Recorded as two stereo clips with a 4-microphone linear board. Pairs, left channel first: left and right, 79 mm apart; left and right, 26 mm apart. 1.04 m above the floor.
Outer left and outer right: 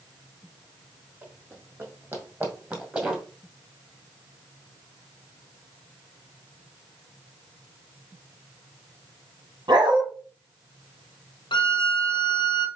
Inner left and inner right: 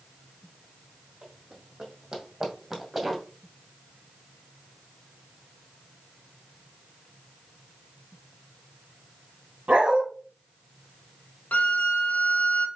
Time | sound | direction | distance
1.2 | running footsteps | 35° right (ahead or behind) | 2.5 m
9.7 | a dog barking | 70° right (ahead or behind) | 1.9 m
11.5 | a violin | 75° left (ahead or behind) | 0.7 m